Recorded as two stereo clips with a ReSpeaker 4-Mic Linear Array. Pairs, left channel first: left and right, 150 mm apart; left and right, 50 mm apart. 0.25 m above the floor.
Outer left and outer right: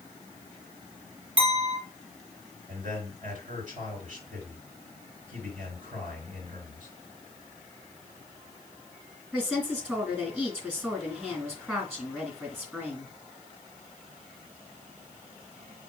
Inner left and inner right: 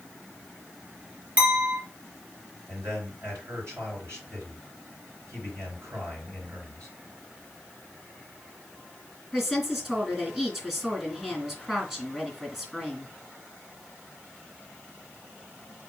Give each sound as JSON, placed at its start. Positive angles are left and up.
{"t": 1.4, "sound": "a clink", "side_deg": -35, "distance_m": 2.5}
{"t": 2.7, "sound": "a man speaking", "side_deg": -55, "distance_m": 3.5}
{"t": 9.3, "sound": "a woman speaking", "side_deg": -10, "distance_m": 1.9}